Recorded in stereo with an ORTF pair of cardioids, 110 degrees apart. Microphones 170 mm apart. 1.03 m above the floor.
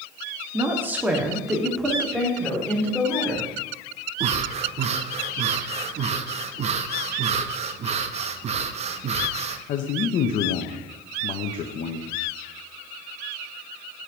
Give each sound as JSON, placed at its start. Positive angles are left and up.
{"t": 0.5, "sound": "a woman speaking", "azimuth_deg": -15, "distance_m": 1.4}
{"t": 4.2, "sound": "breathing", "azimuth_deg": -40, "distance_m": 0.7}
{"t": 9.7, "sound": "a man speaking", "azimuth_deg": 55, "distance_m": 0.7}